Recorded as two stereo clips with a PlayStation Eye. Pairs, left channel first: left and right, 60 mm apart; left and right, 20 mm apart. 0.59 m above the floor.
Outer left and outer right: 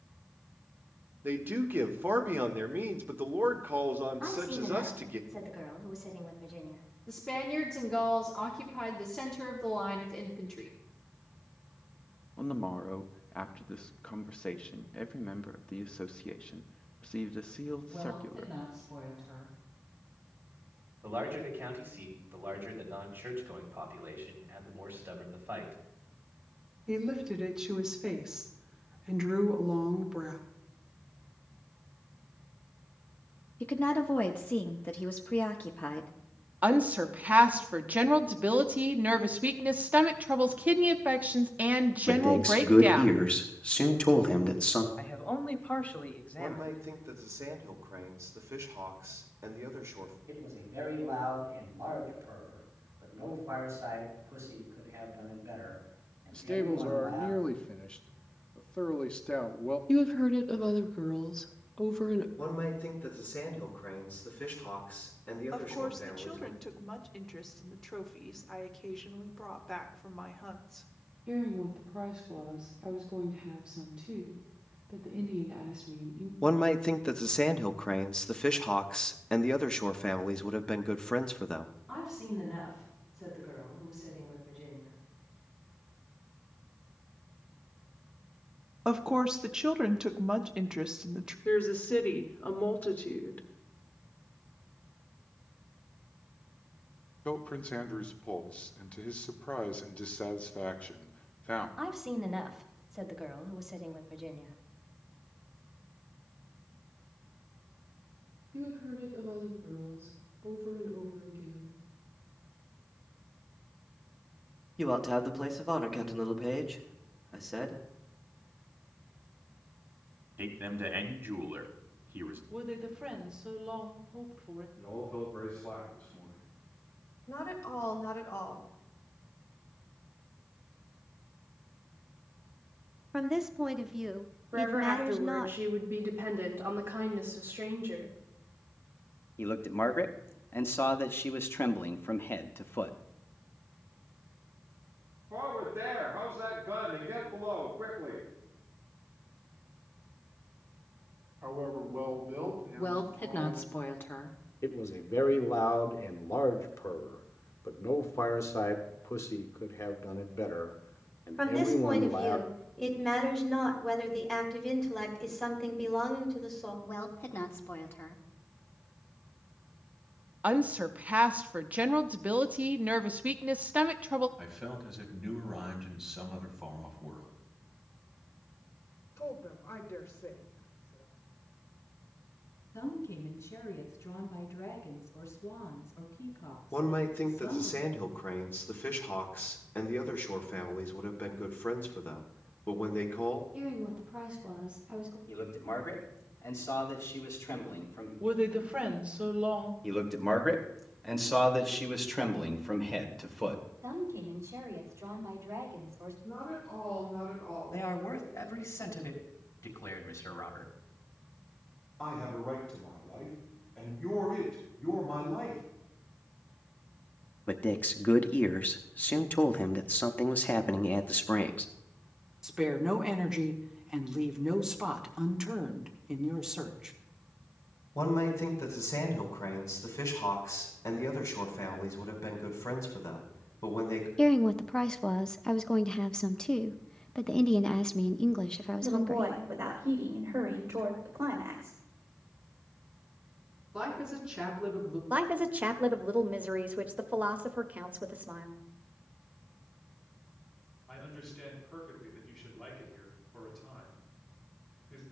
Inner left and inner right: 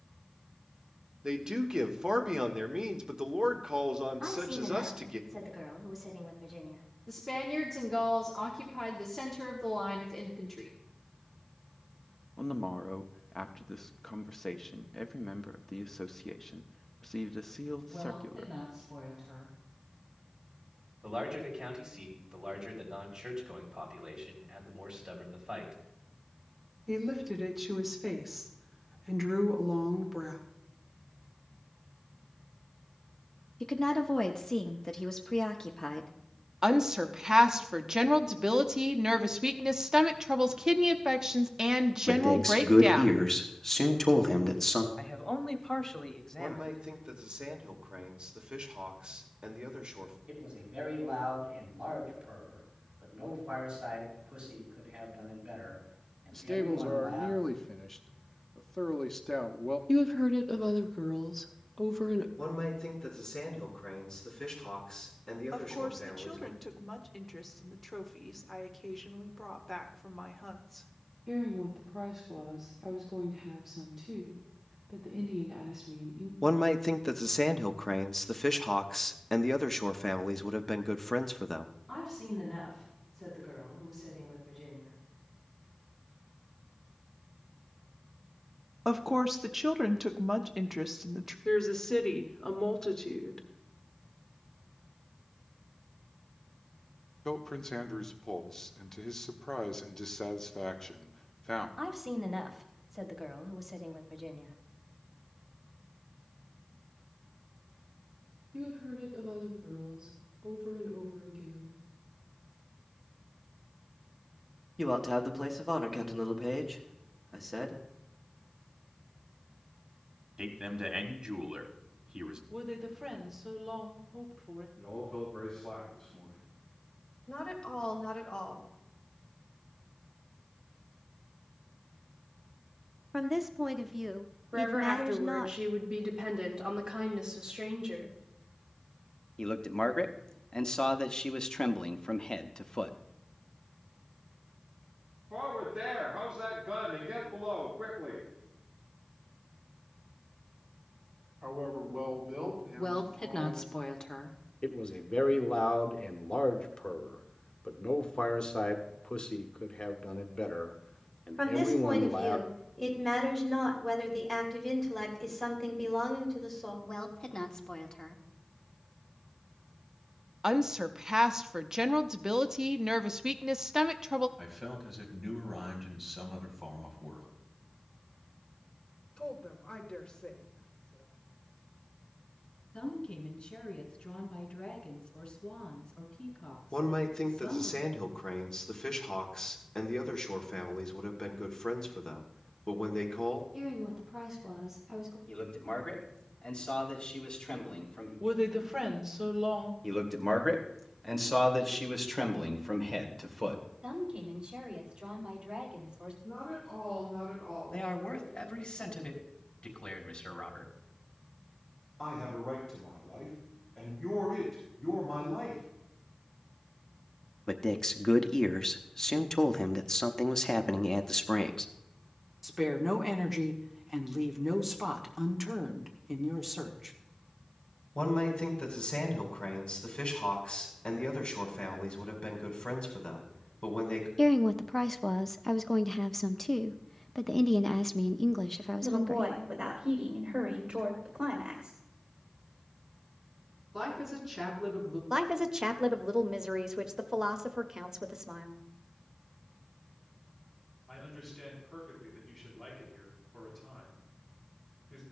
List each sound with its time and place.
1.2 s a man speaking: 35° right (ahead or behind), 1.1 m
4.2 s a woman speaking: centre (ahead or behind), 4.5 m
7.1 s a woman speaking: 10° left (ahead or behind), 1.5 m
12.4 s a man speaking: 20° left (ahead or behind), 0.7 m
17.9 s a woman speaking: 10° right (ahead or behind), 3.5 m
21.0 s a man speaking: 40° right (ahead or behind), 4 m
26.9 s a woman speaking: 10° right (ahead or behind), 1.8 m
33.6 s a woman speaking: 30° left (ahead or behind), 0.8 m
36.6 s a woman speaking: 30° right (ahead or behind), 0.8 m
42.1 s a man speaking: 20° left (ahead or behind), 1.2 m
45.0 s a man speaking: 25° left (ahead or behind), 1.1 m
46.4 s a man speaking: 60° right (ahead or behind), 1.8 m
50.3 s a man speaking: 55° right (ahead or behind), 7.5 m
56.3 s a man speaking: 15° left (ahead or behind), 0.7 m
59.9 s a woman speaking: 15° left (ahead or behind), 1.0 m
62.4 s a man speaking: 35° left (ahead or behind), 5 m
65.5 s a woman speaking: 10° left (ahead or behind), 1.4 m
71.3 s a woman speaking: 20° right (ahead or behind), 1.9 m
76.4 s a man speaking: 15° left (ahead or behind), 0.7 m
81.9 s a woman speaking: centre (ahead or behind), 5.5 m
88.8 s a woman speaking: 10° right (ahead or behind), 0.7 m
91.5 s a woman speaking: 35° left (ahead or behind), 1.2 m
97.2 s a man speaking: 25° left (ahead or behind), 1.0 m
101.8 s a woman speaking: 5° right (ahead or behind), 1.3 m
108.5 s a woman speaking: 55° right (ahead or behind), 2.5 m
114.8 s a man speaking: centre (ahead or behind), 1.3 m
120.4 s a man speaking: 40° right (ahead or behind), 1.5 m
122.5 s a woman speaking: 15° right (ahead or behind), 1.9 m
124.8 s a man speaking: 30° left (ahead or behind), 3.5 m
127.3 s a woman speaking: 60° left (ahead or behind), 2 m
133.1 s a woman speaking: 10° right (ahead or behind), 0.7 m
134.5 s a woman speaking: 45° right (ahead or behind), 3 m
139.4 s a man speaking: 40° left (ahead or behind), 0.8 m
145.3 s a woman speaking: 50° right (ahead or behind), 4 m
151.4 s a man speaking: 35° right (ahead or behind), 5 m
152.8 s a woman speaking: 40° left (ahead or behind), 1.5 m
154.6 s a man speaking: 60° left (ahead or behind), 1.3 m
161.4 s a woman speaking: 10° left (ahead or behind), 2.5 m
166.8 s a woman speaking: 45° left (ahead or behind), 1.4 m
170.4 s a woman speaking: 25° right (ahead or behind), 0.6 m
174.4 s a man speaking: 5° right (ahead or behind), 3 m
179.2 s a woman speaking: 60° left (ahead or behind), 2 m
182.7 s a woman speaking: 65° left (ahead or behind), 3 m
186.7 s a man speaking: 40° left (ahead or behind), 1.8 m
193.5 s a woman speaking: 20° right (ahead or behind), 5 m
195.3 s a man speaking: 75° left (ahead or behind), 3.5 m
198.2 s a woman speaking: 20° right (ahead or behind), 2 m
199.8 s a man speaking: 5° left (ahead or behind), 1.9 m
203.8 s a woman speaking: 60° right (ahead or behind), 4 m
206.2 s a woman speaking: 20° left (ahead or behind), 6.5 m
207.7 s a man speaking: 80° left, 4 m
212.0 s a man speaking: 15° left (ahead or behind), 4 m
217.5 s a man speaking: 30° left (ahead or behind), 0.7 m
222.4 s a woman speaking: 10° right (ahead or behind), 1.5 m
227.9 s a man speaking: 80° left, 3 m
234.2 s a woman speaking: 15° left (ahead or behind), 0.6 m
238.8 s a woman speaking: 70° right (ahead or behind), 2 m
243.7 s a woman speaking: 10° right (ahead or behind), 6 m
245.1 s a woman speaking: 30° right (ahead or behind), 0.9 m
250.9 s a man speaking: 10° left (ahead or behind), 5.5 m